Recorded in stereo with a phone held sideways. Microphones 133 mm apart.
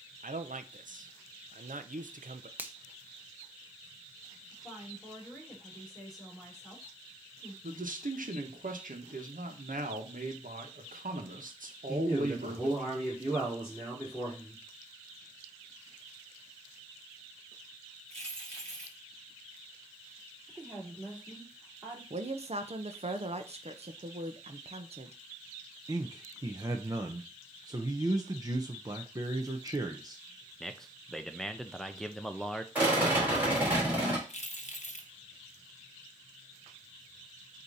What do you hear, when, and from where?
0.2 s a man speaking: 75° right (ahead or behind), 0.6 m
2.6 s a finger snap: 15° right (ahead or behind), 0.6 m
4.5 s a woman speaking: centre (ahead or behind), 3.5 m
7.6 s a man speaking: 85° right, 1.1 m
11.9 s a man speaking: 5° right (ahead or behind), 3.5 m
18.1 s keys jangling: 5° left (ahead or behind), 3.5 m
20.5 s a woman speaking: 5° right (ahead or behind), 4 m
22.1 s a woman speaking: 50° right (ahead or behind), 0.8 m
25.9 s a man speaking: 25° right (ahead or behind), 0.6 m
30.6 s a man speaking: 5° left (ahead or behind), 0.7 m
32.8 s a rattle: 15° right (ahead or behind), 4 m
34.3 s keys jangling: 60° left (ahead or behind), 0.8 m